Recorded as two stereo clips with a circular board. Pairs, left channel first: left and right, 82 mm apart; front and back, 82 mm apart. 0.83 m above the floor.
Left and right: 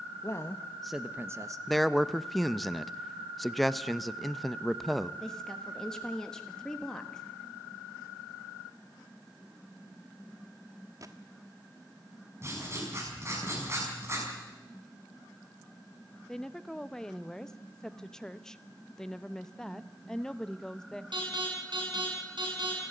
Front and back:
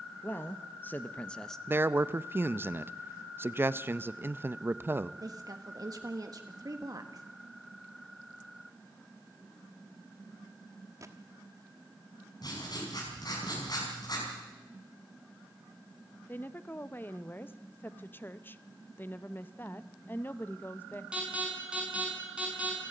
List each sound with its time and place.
0.2 s a man speaking: 55° left, 1.2 m; by 1.6 s 80° right, 1.2 m
1.7 s a man speaking: straight behind, 0.6 m
5.2 s a woman speaking: 170° left, 1.3 m
11.0 s a gunshot: 130° right, 1.3 m
12.4 s writing: 35° right, 6 m
16.3 s a woman speaking: 15° left, 0.6 m
21.1 s an alarm: 100° right, 6.5 m